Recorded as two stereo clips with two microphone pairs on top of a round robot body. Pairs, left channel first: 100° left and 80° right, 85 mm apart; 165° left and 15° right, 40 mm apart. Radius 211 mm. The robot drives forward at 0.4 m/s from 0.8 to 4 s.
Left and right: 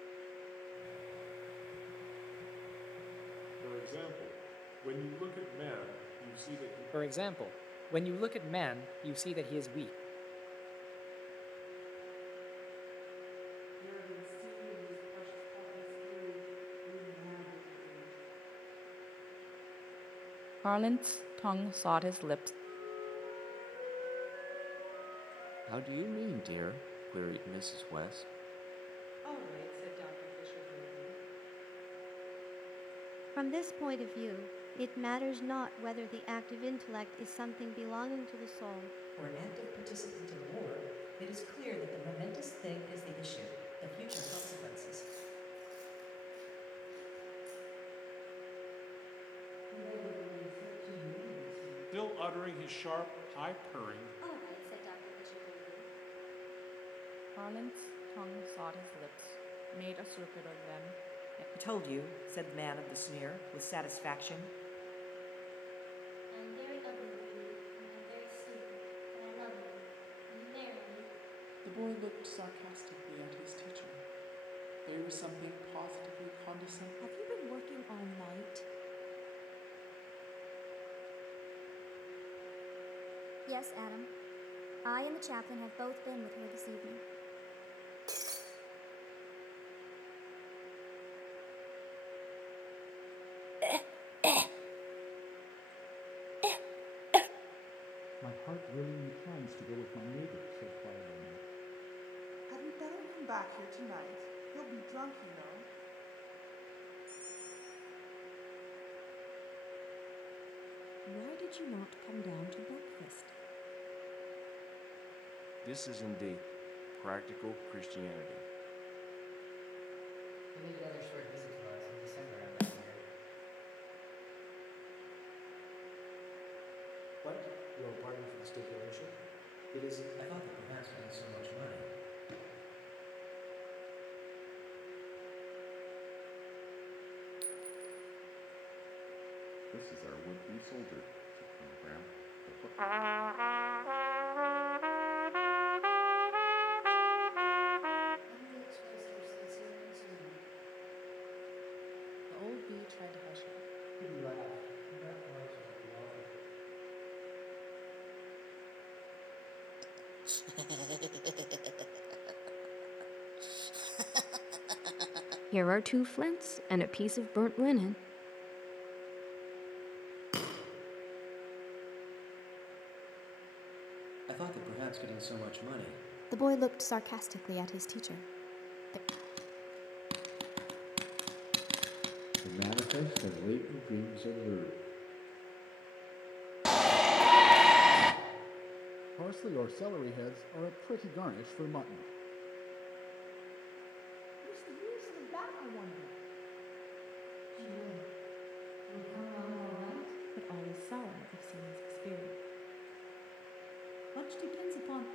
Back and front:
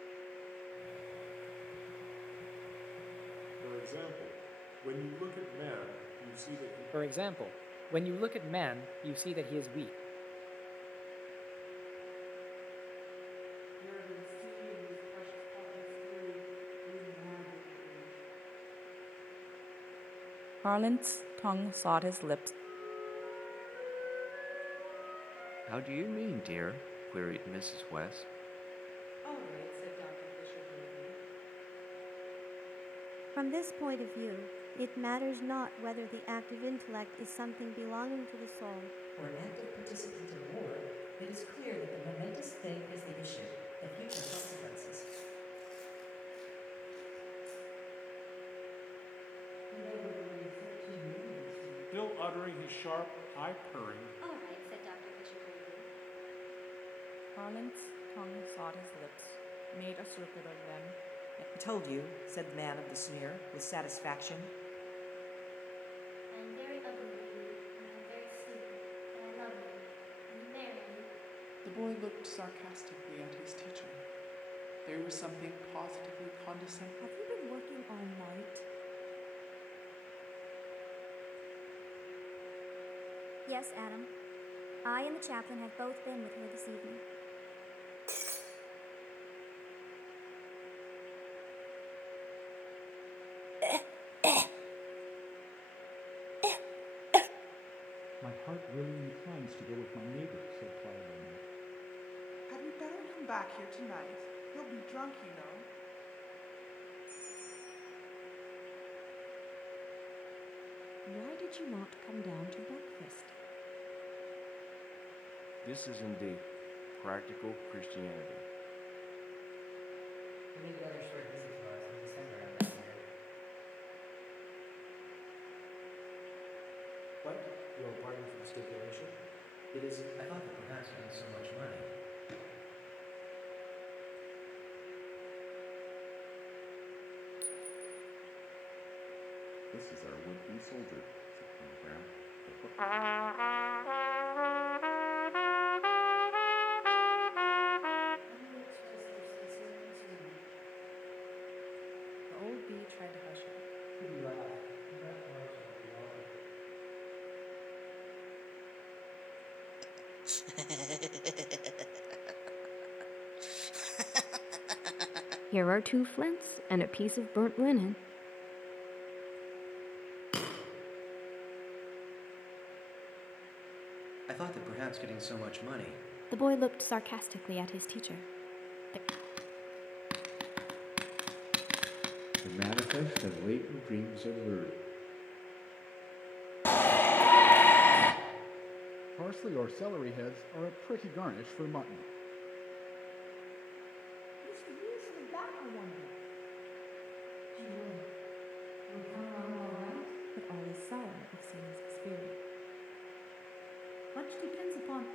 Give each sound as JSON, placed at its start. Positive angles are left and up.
{"t": 3.6, "sound": "a man speaking", "azimuth_deg": -5, "distance_m": 3.5}
{"t": 6.9, "sound": "a man speaking", "azimuth_deg": 15, "distance_m": 0.8}
{"t": 13.8, "sound": "a woman speaking", "azimuth_deg": -80, "distance_m": 9.5}
{"t": 20.6, "sound": "a woman speaking", "azimuth_deg": -10, "distance_m": 0.5}
{"t": 22.6, "sound": "a flute", "azimuth_deg": -85, "distance_m": 8.5}
{"t": 25.7, "sound": "a man speaking", "azimuth_deg": -75, "distance_m": 1.0}
{"t": 29.2, "sound": "a woman speaking", "azimuth_deg": -160, "distance_m": 4.0}
{"t": 33.4, "sound": "a woman speaking", "azimuth_deg": 0, "distance_m": 0.5}
{"t": 39.2, "sound": "a man speaking", "azimuth_deg": -175, "distance_m": 6.0}
{"t": 44.1, "sound": "chewing", "azimuth_deg": -125, "distance_m": 6.5}
{"t": 49.7, "sound": "a woman speaking", "azimuth_deg": -95, "distance_m": 8.0}
{"t": 51.9, "sound": "a man speaking", "azimuth_deg": -165, "distance_m": 2.5}
{"t": 54.2, "sound": "a woman speaking", "azimuth_deg": 50, "distance_m": 3.5}
{"t": 57.4, "sound": "a woman speaking", "azimuth_deg": -155, "distance_m": 1.2}
{"t": 61.5, "sound": "a man speaking", "azimuth_deg": 170, "distance_m": 1.4}
{"t": 66.3, "sound": "a woman speaking", "azimuth_deg": -60, "distance_m": 7.5}
{"t": 71.7, "sound": "a woman speaking", "azimuth_deg": -90, "distance_m": 2.5}
{"t": 77.0, "sound": "a woman speaking", "azimuth_deg": 15, "distance_m": 1.6}
{"t": 83.5, "sound": "a woman speaking", "azimuth_deg": -30, "distance_m": 0.9}
{"t": 88.1, "sound": "breaking glass", "azimuth_deg": -30, "distance_m": 1.4}
{"t": 93.6, "sound": "a cough", "azimuth_deg": -15, "distance_m": 0.6}
{"t": 98.2, "sound": "a man speaking", "azimuth_deg": 50, "distance_m": 1.3}
{"t": 102.5, "sound": "a woman speaking", "azimuth_deg": -125, "distance_m": 2.5}
{"t": 107.1, "sound": "a bell", "azimuth_deg": -75, "distance_m": 8.0}
{"t": 111.1, "sound": "a woman speaking", "azimuth_deg": 95, "distance_m": 0.9}
{"t": 115.6, "sound": "a man speaking", "azimuth_deg": -175, "distance_m": 1.1}
{"t": 120.5, "sound": "a man speaking", "azimuth_deg": -30, "distance_m": 7.5}
{"t": 122.6, "sound": "a snare drum", "azimuth_deg": 25, "distance_m": 0.8}
{"t": 127.2, "sound": "a man speaking", "azimuth_deg": 150, "distance_m": 4.5}
{"t": 130.2, "sound": "a man speaking", "azimuth_deg": -75, "distance_m": 7.0}
{"t": 132.3, "sound": "a drawer", "azimuth_deg": -115, "distance_m": 8.5}
{"t": 137.4, "sound": "a clink", "azimuth_deg": -55, "distance_m": 0.7}
{"t": 139.7, "sound": "a man speaking", "azimuth_deg": 170, "distance_m": 1.7}
{"t": 142.8, "sound": "a trumpet", "azimuth_deg": -145, "distance_m": 0.6}
{"t": 148.3, "sound": "a woman speaking", "azimuth_deg": -35, "distance_m": 8.0}
{"t": 152.3, "sound": "a woman speaking", "azimuth_deg": -50, "distance_m": 1.8}
{"t": 154.0, "sound": "a man speaking", "azimuth_deg": -175, "distance_m": 7.0}
{"t": 159.8, "sound": "laughter", "azimuth_deg": -90, "distance_m": 0.9}
{"t": 165.5, "sound": "a woman speaking", "azimuth_deg": -175, "distance_m": 0.6}
{"t": 170.3, "sound": "breaking glass", "azimuth_deg": -135, "distance_m": 7.5}
{"t": 174.3, "sound": "a man speaking", "azimuth_deg": -90, "distance_m": 2.5}
{"t": 176.3, "sound": "a woman speaking", "azimuth_deg": 135, "distance_m": 0.9}
{"t": 179.1, "sound": "tapping", "azimuth_deg": -75, "distance_m": 1.1}
{"t": 182.4, "sound": "a man speaking", "azimuth_deg": 75, "distance_m": 1.7}
{"t": 186.7, "sound": "a shout", "azimuth_deg": -165, "distance_m": 2.0}
{"t": 189.2, "sound": "a man speaking", "azimuth_deg": 105, "distance_m": 1.0}
{"t": 194.4, "sound": "a woman speaking", "azimuth_deg": 175, "distance_m": 2.0}
{"t": 197.5, "sound": "a woman speaking", "azimuth_deg": -70, "distance_m": 7.0}
{"t": 200.4, "sound": "a woman speaking", "azimuth_deg": 0, "distance_m": 1.2}
{"t": 204.2, "sound": "a woman speaking", "azimuth_deg": 115, "distance_m": 2.5}